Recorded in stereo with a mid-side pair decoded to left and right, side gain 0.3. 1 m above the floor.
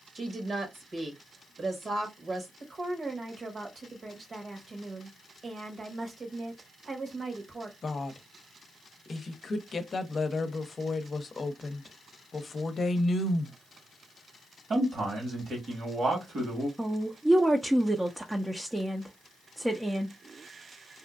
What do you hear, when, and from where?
0.1 s a woman speaking: 60° right, 1.3 m
2.6 s a woman speaking: 55° right, 1.3 m
7.8 s a woman speaking: 55° left, 0.7 m
14.7 s a man speaking: 65° right, 1.6 m
16.8 s a woman speaking: 15° right, 0.6 m